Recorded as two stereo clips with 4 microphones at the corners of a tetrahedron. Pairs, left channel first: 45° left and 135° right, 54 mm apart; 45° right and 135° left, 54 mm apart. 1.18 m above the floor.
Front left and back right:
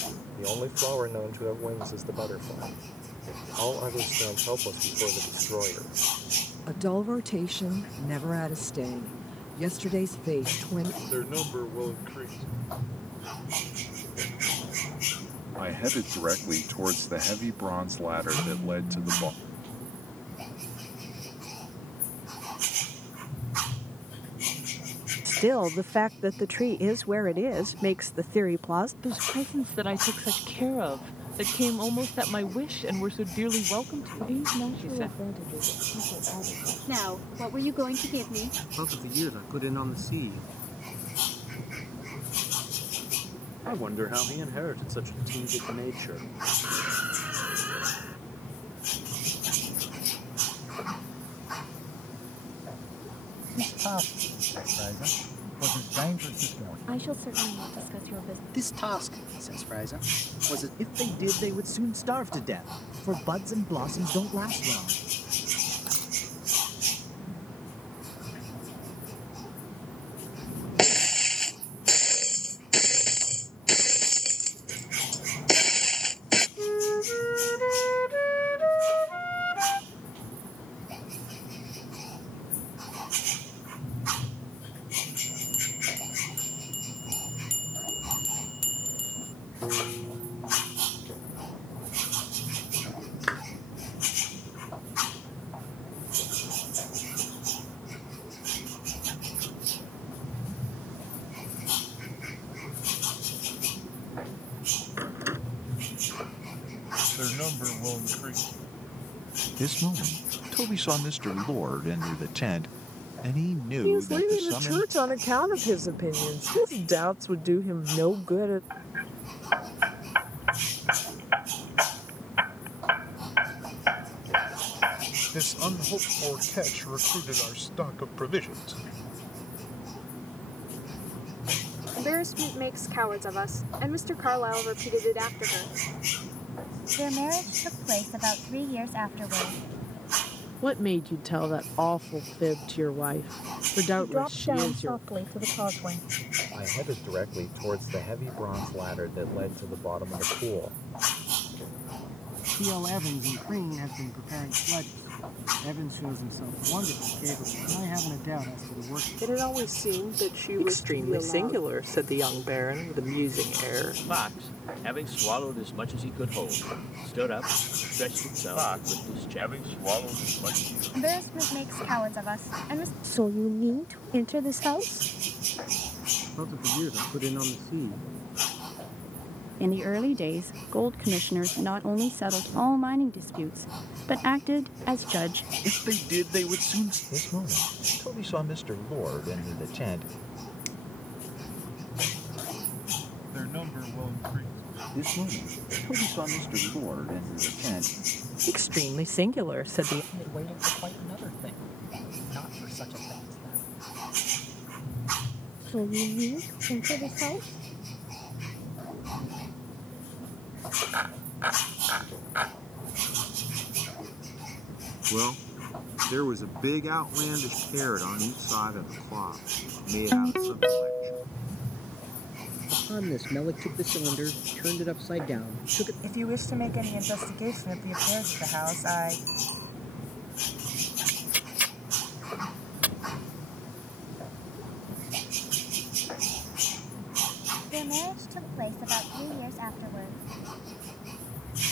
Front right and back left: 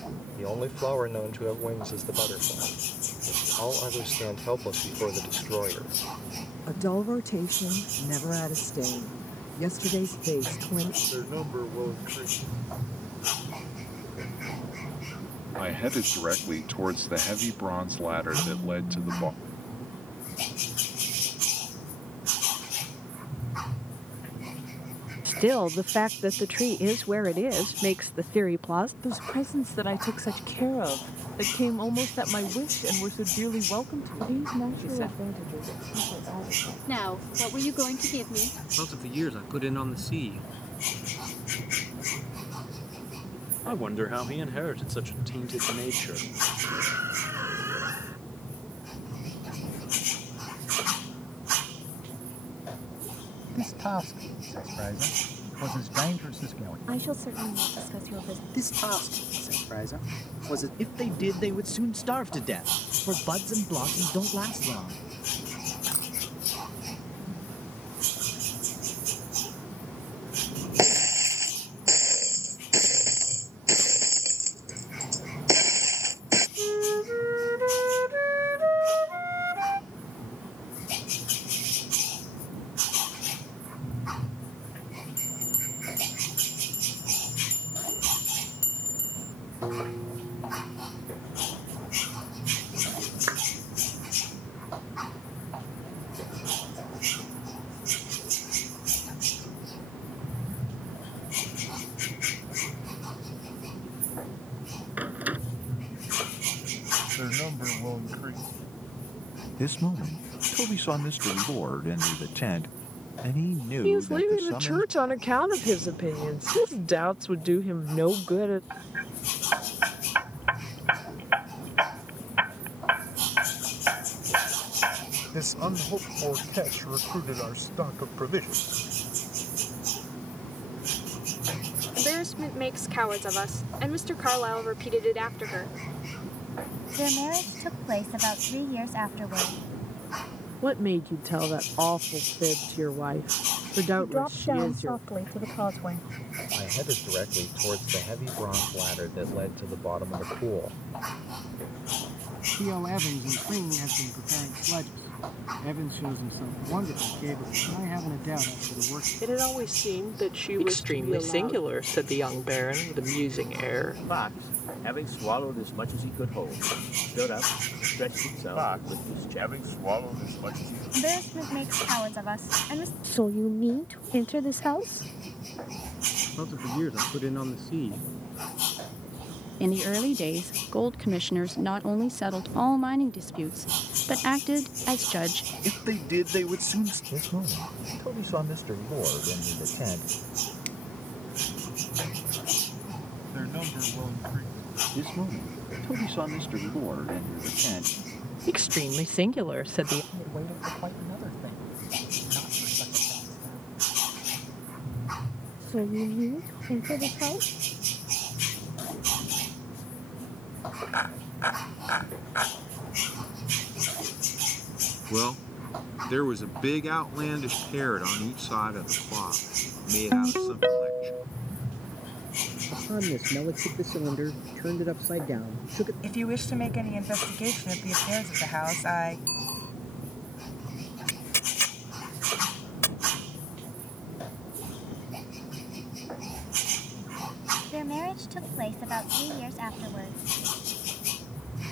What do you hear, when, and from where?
0.4 s a man speaking: 120° right
6.7 s a woman speaking: 50° right
11.1 s a man speaking: 130° left
15.6 s a man speaking: 165° right
18.3 s a phone buzzing: 95° right
25.2 s a woman speaking: 170° right
29.0 s a woman speaking: 70° right
34.1 s a woman speaking: 110° left
36.9 s a woman speaking: 95° right
38.8 s a man speaking: 140° right
43.6 s a man speaking: 135° right
46.6 s a squeak: 170° left
53.5 s a man speaking: 150° right
56.9 s a woman speaking: 175° left
58.5 s a man speaking: 45° right
60.8 s a man speaking: 120° right
65.9 s a dropped coin: 60° right
70.8 s breaking glass: 130° left
76.6 s a flute: 110° left
85.2 s a bell: 45° right
89.6 s a piano: 145° left
93.2 s a clap: 140° left
105.0 s a door slam: 165° right
107.2 s a man speaking: 125° left
109.6 s a man speaking: 60° right
113.8 s a woman speaking: 150° right
118.7 s hammering: 175° right
125.3 s a man speaking: 140° left
132.0 s a woman speaking: 140° right
137.0 s a woman speaking: 175° left
140.6 s a woman speaking: 120° left
144.0 s a woman speaking: 85° right
146.5 s a man speaking: 170° right
152.6 s a man speaking: 170° right
159.2 s a woman speaking: 150° right
160.6 s a woman speaking: 115° right
164.1 s a man speaking: 45° right
168.6 s a man speaking: 160° left
170.9 s a woman speaking: straight behind
173.0 s a woman speaking: 95° right
176.4 s a man speaking: 125° right
179.6 s a woman speaking: 145° right
185.7 s a man speaking: 170° left
187.1 s a man speaking: 135° left
190.7 s a finger snap: 10° left
193.3 s a man speaking: straight behind
194.9 s a man speaking: 165° right
198.5 s a woman speaking: 165° right
200.1 s a man speaking: 130° left
205.6 s a woman speaking: 95° left
210.9 s a clap: 80° right
215.1 s a man speaking: 130° right
220.1 s a ringtone: 105° left
222.7 s a man speaking: 130° left
226.0 s a woman speaking: 125° right
229.3 s a bicycle bell: 95° right
231.1 s tearing paper: 80° right
237.7 s a woman speaking: 140° right